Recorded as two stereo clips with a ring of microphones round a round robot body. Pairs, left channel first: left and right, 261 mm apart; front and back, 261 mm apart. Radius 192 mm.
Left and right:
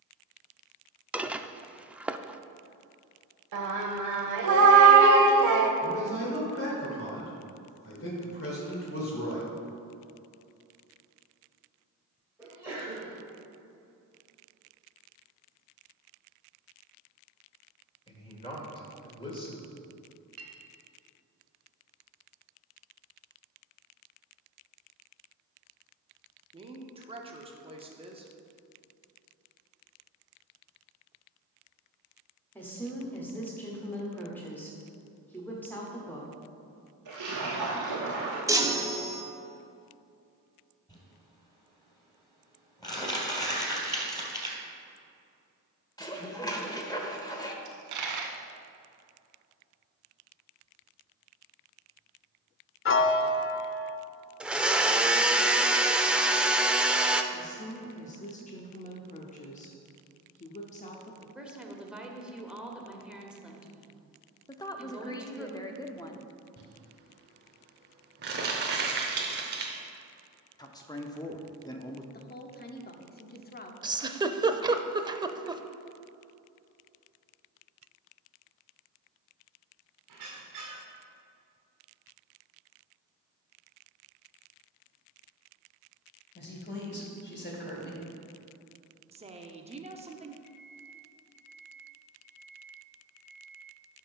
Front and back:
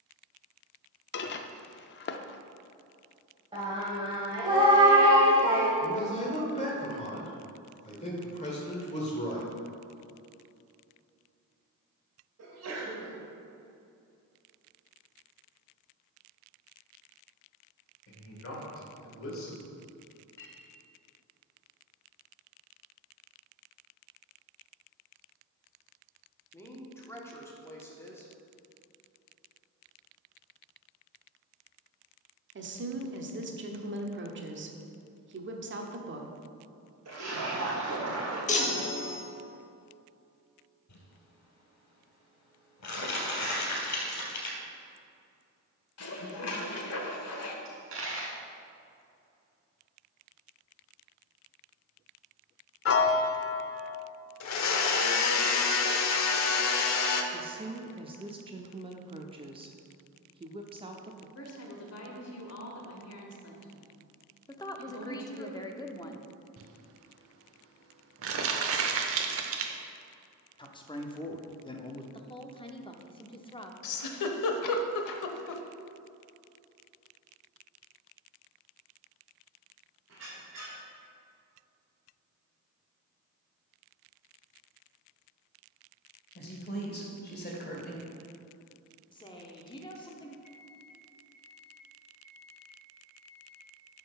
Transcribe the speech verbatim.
Well, as I look back upon it, I think the president was right. Not listen. Mean, treacherous place it is. As soon as this gentleman approaches, he whips out the book. As soon as this gentleman approaches, he whips out the book. First, I will divide with you all that my parents left me. The thought was agreed to be a very good one. Sprang forward, then almost the whole tiny body seemed to throb. As you please, she said curtly. Say, do you know something?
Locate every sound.
1.1 s dishes clattering: 5° right, 0.5 m
3.5 s singing: 105° right, 0.8 m
5.8 s a man speaking: 60° left, 1.9 m
12.4 s a sneeze: 170° right, 2.5 m
18.1 s a man speaking: 25° left, 2 m
20.4 s a clink: 80° right, 1.0 m
26.5 s a woman speaking: 65° right, 1.1 m
32.5 s a woman speaking: 170° left, 1.1 m
37.0 s a splash: 130° right, 2.5 m
38.5 s a chime: 25° right, 0.9 m
40.9 s crumpling: 15° left, 2.5 m
46.0 s dishes clattering: 15° left, 1.4 m
47.6 s a dropped coin: 120° right, 0.7 m
52.9 s a piano: 45° left, 0.6 m
54.4 s a blender: 5° right, 0.8 m
57.3 s a woman speaking: 125° left, 0.8 m
61.4 s a woman speaking: 5° right, 1.7 m
64.5 s a woman speaking: 45° left, 0.7 m
66.6 s crumpling: 145° right, 0.6 m
70.6 s a man speaking: 40° left, 0.7 m
72.1 s a woman speaking: 60° left, 0.9 m
73.8 s a giggle: 15° right, 0.7 m
80.1 s a squeak: 120° right, 3 m
86.3 s a woman speaking: 45° left, 2.5 m
89.1 s a woman speaking: 50° right, 0.8 m
90.4 s a microwave: 65° left, 2.5 m